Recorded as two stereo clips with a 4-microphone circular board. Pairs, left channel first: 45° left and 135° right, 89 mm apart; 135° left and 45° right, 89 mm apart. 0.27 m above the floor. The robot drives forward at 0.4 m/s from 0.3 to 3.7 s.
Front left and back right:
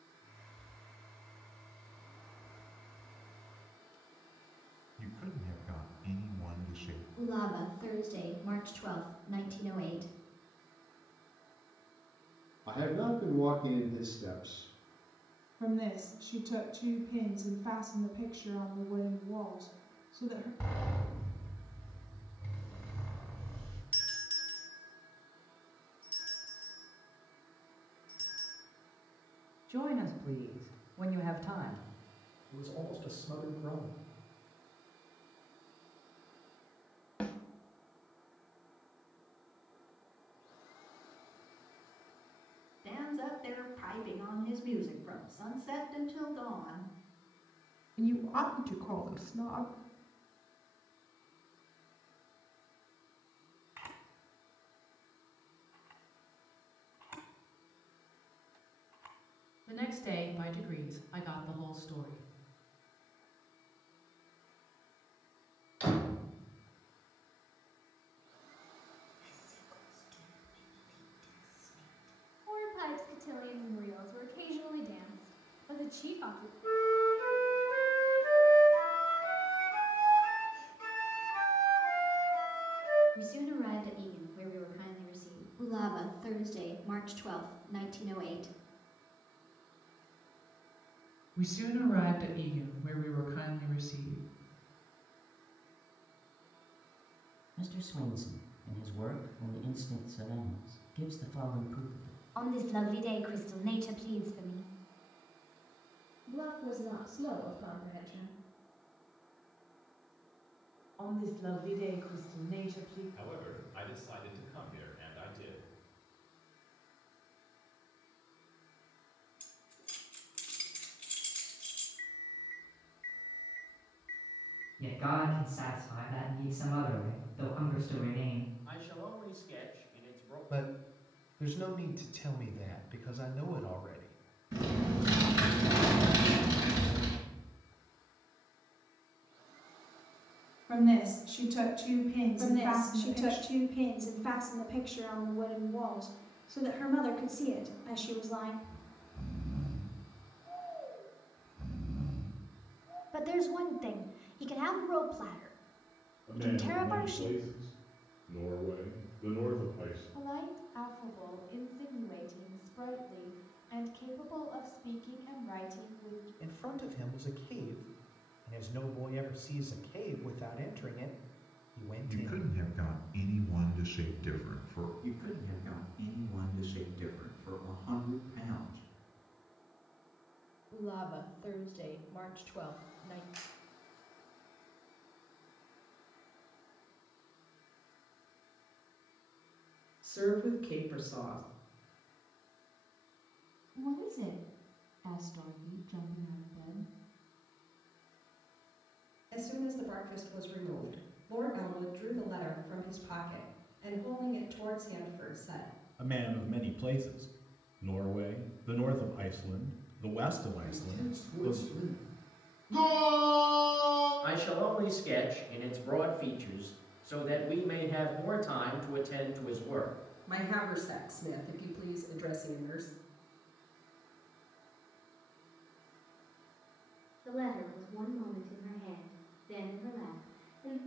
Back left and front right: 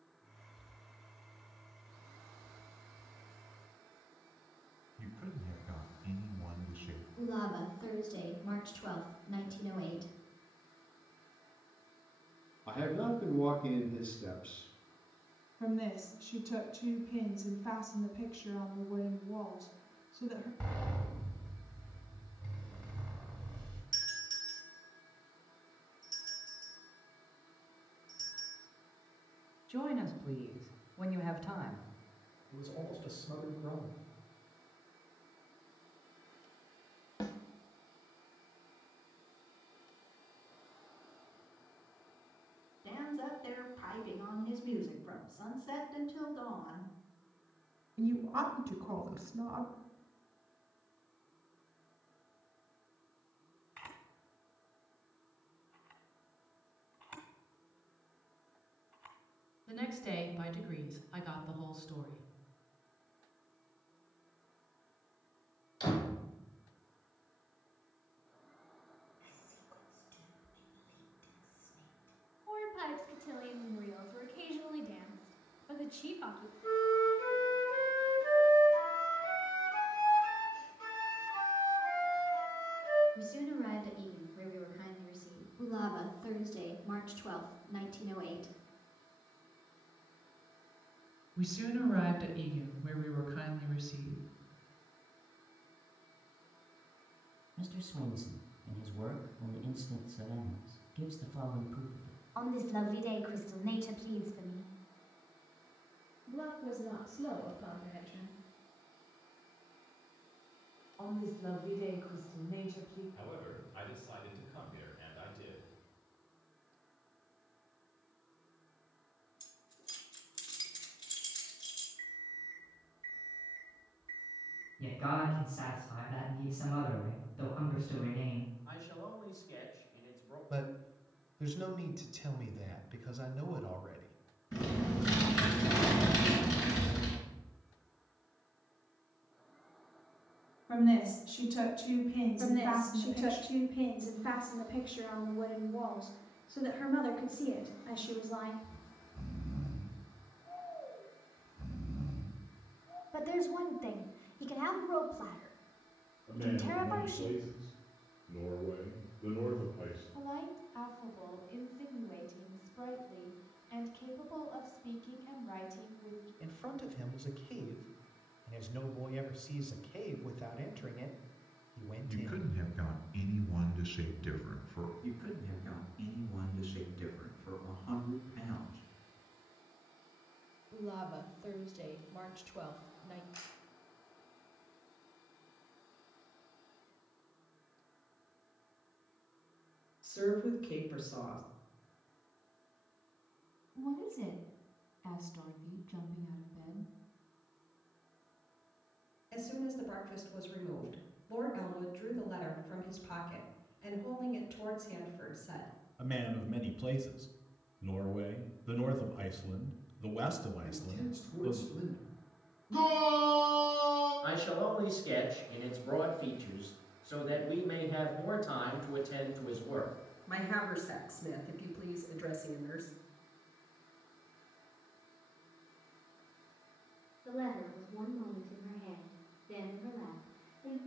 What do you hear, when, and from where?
5.0 s a man speaking: 65° right, 0.9 m
7.2 s a woman speaking: 110° left, 2.5 m
12.7 s a man speaking: 160° right, 2.5 m
15.6 s a woman speaking: 170° right, 2 m
20.6 s a sliding door: 80° left, 1.6 m
23.9 s a doorbell: 110° left, 3 m
29.7 s a man speaking: 145° right, 1.1 m
32.5 s a man speaking: 110° left, 3.5 m
37.2 s a snare drum: 115° left, 0.6 m
42.8 s a woman speaking: 145° left, 2.5 m
48.0 s a woman speaking: 30° right, 1.2 m
53.8 s a camera shutter: 170° right, 1.3 m
59.7 s a woman speaking: 60° left, 1.4 m
65.8 s a door slam: 115° left, 2.5 m
69.2 s whispering: 145° left, 0.9 m
72.5 s a woman speaking: 160° right, 1.5 m
76.6 s a flute: 105° left, 2 m
83.2 s a woman speaking: 165° left, 2.5 m
85.6 s a woman speaking: 145° left, 2 m
91.4 s a woman speaking: 55° left, 1.5 m
97.6 s a man speaking: 5° left, 1.4 m
102.3 s a woman speaking: 120° left, 1.3 m
106.3 s a woman speaking: 155° right, 2 m
111.0 s a woman speaking: 140° left, 1.4 m
113.2 s a man speaking: 120° left, 4 m
119.4 s keys jangling: 120° left, 1.8 m
122.0 s an alarm clock: 120° left, 1.9 m
124.8 s a man speaking: 110° left, 2.5 m
128.7 s a man speaking: 110° left, 1.5 m
130.5 s a man speaking: 35° left, 1.1 m
134.5 s typing on a keyboard: 175° left, 3 m
140.7 s a woman speaking: 150° left, 3 m
142.4 s a woman speaking: 135° left, 3 m
148.6 s snoring: 125° left, 1.5 m
153.1 s a woman speaking: 150° left, 1.0 m
156.3 s a man speaking: 140° left, 3.5 m
160.1 s a woman speaking: 95° left, 1.8 m
166.4 s a man speaking: 65° left, 1.0 m
172.1 s a man speaking: 50° left, 1.2 m
175.0 s a man speaking: 175° left, 2.5 m
180.7 s a woman speaking: 35° left, 1.0 m
183.3 s a camera shutter: 145° left, 2 m
190.0 s a woman speaking: 155° left, 3 m
193.8 s a woman speaking: 165° right, 1.8 m
199.3 s a woman speaking: straight behind, 3.5 m
206.0 s a man speaking: 115° right, 1.0 m
210.6 s a man speaking: 175° left, 2.5 m
212.7 s a shout: 160° left, 2.5 m
214.2 s a man speaking: 100° left, 2.5 m
220.3 s a woman speaking: 170° right, 3.5 m
227.2 s a woman speaking: 145° left, 4 m